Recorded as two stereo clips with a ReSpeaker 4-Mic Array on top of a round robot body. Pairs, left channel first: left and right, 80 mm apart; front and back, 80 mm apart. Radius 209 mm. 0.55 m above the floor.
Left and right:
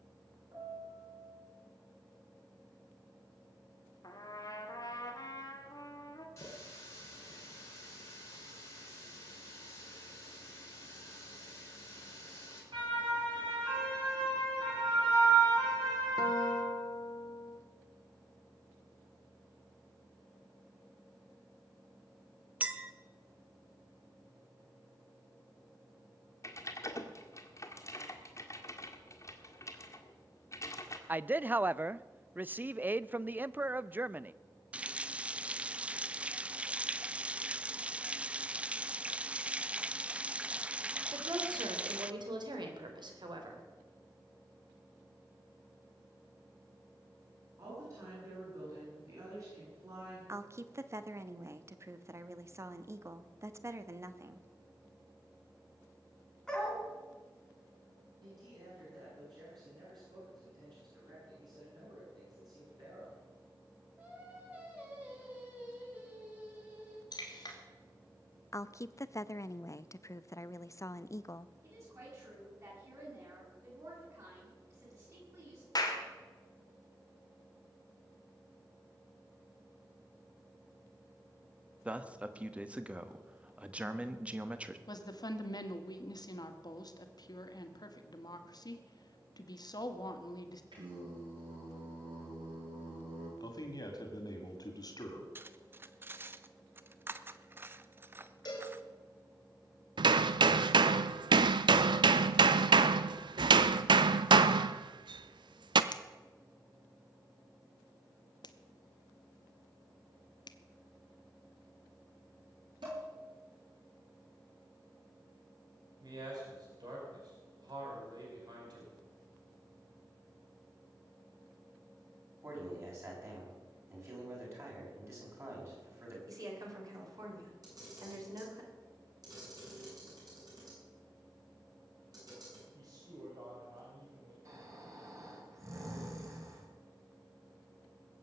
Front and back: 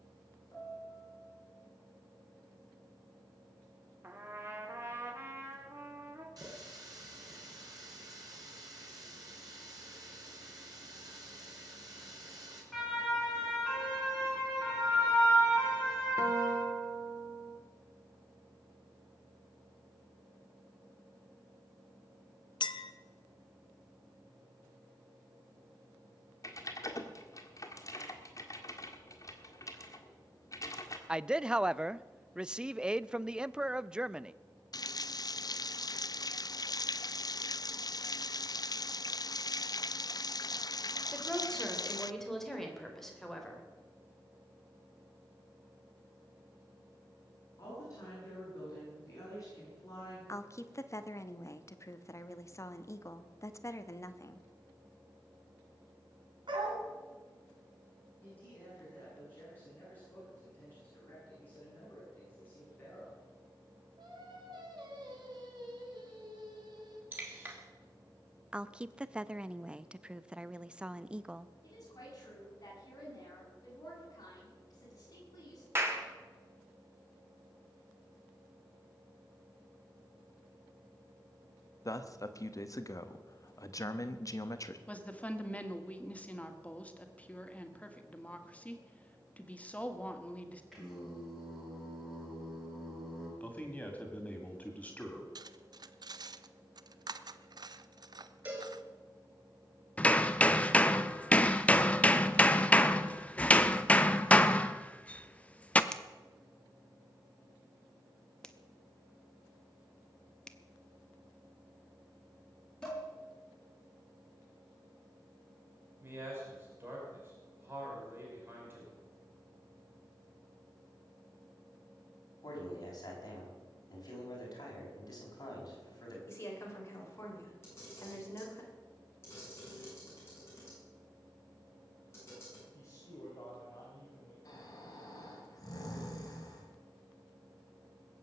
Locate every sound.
0.5 s a piano: 45° right, 7.5 m
4.0 s a trumpet: 125° left, 2 m
6.4 s a running tap: 140° left, 5 m
12.7 s a siren: 85° right, 7.5 m; by 16.6 s 70° right, 7 m
16.2 s a guitar: 130° left, 1.5 m
22.6 s a clink: 20° right, 0.6 m
26.4 s typing on a keyboard: 40° left, 1.8 m
31.1 s a man speaking: 115° right, 0.6 m
34.7 s a running tap: 20° right, 0.5 m
41.1 s a woman speaking: 85° right, 3 m
47.6 s a woman speaking: 45° right, 8 m
50.3 s a woman speaking: 45° right, 1.2 m
56.5 s a dog barking: 170° left, 2.5 m
58.2 s a man speaking: 65° right, 7.5 m
64.0 s singing: 160° right, 4 m
67.1 s dripping: 115° left, 3.5 m
68.5 s a woman speaking: 110° left, 0.8 m
71.6 s a woman speaking: 40° right, 7.5 m
75.8 s a clap: 125° left, 2.5 m
81.8 s a man speaking: 20° right, 1.4 m
84.9 s a woman speaking: 70° left, 1.8 m
90.7 s singing: 90° right, 6.5 m
93.4 s a man speaking: 70° left, 2.5 m
95.3 s cutlery clinking: 150° right, 0.7 m
98.5 s a cowbell: 115° left, 5 m
100.0 s hammering: 75° right, 0.5 m
105.9 s a finger snap: 80° left, 1.0 m
112.8 s dishes clattering: 75° right, 8.5 m
116.0 s a man speaking: 120° right, 5.5 m
122.4 s a man speaking: 35° right, 6 m
126.3 s a woman speaking: 55° right, 4 m
127.6 s a camera shutter: 55° right, 8 m
132.7 s a man speaking: 50° right, 4 m
134.4 s snoring: 40° right, 3.5 m